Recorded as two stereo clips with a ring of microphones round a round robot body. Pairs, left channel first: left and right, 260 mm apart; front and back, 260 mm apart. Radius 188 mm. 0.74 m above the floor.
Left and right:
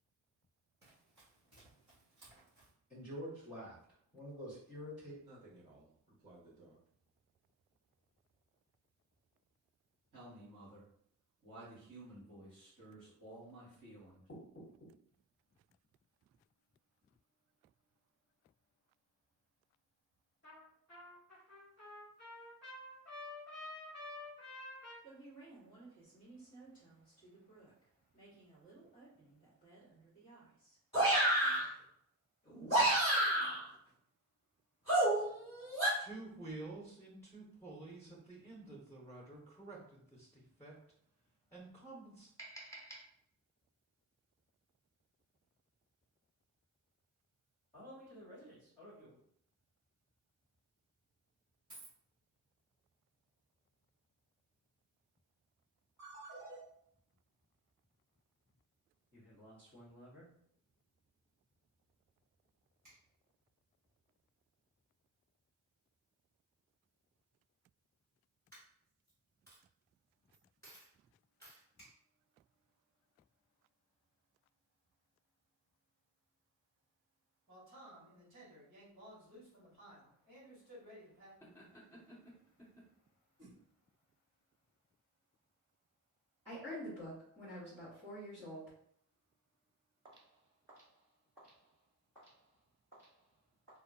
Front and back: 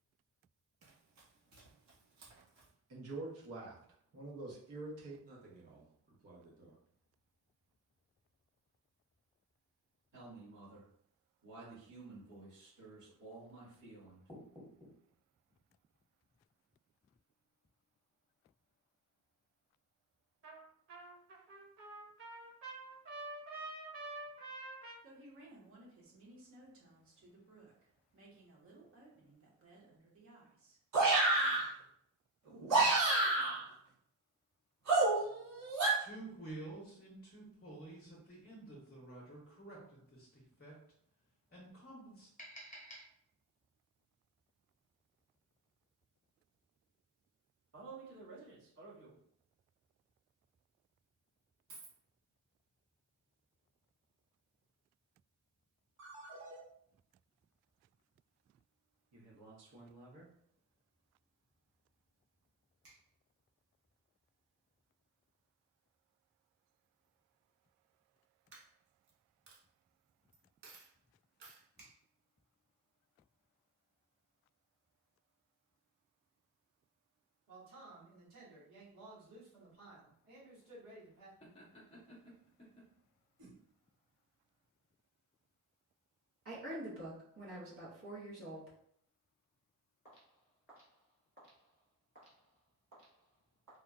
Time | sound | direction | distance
0.8 | running footsteps | 170° right | 1.0 m
2.9 | a man speaking | 175° right | 1.1 m
5.2 | a man speaking | 155° right | 1.0 m
10.1 | a man speaking | 145° right | 1.8 m
14.3 | knocking | 85° left | 1.1 m
20.4 | a trumpet | 150° left | 0.8 m
25.0 | a woman speaking | 150° left | 1.2 m
30.9 | a shout | 165° left | 1.7 m
36.0 | a man speaking | 15° left | 0.8 m
42.4 | tapping | 20° left | 0.8 m
47.7 | a man speaking | 170° left | 1.8 m
51.7 | a dropped coin | 160° right | 1.0 m
56.0 | a ringtone | 155° right | 1.9 m
59.1 | a man speaking | 175° left | 1.0 m
62.8 | a finger snap | 155° right | 1.1 m
68.5 | a dropped coin | 165° left | 0.8 m
71.8 | a finger snap | 135° left | 1.2 m
77.5 | a man speaking | 150° right | 1.5 m
81.4 | laughter | 30° left | 0.7 m
83.4 | a whoosh | 170° right | 2.0 m
86.5 | a woman speaking | 175° left | 0.9 m
90.0 | footsteps | 35° right | 0.8 m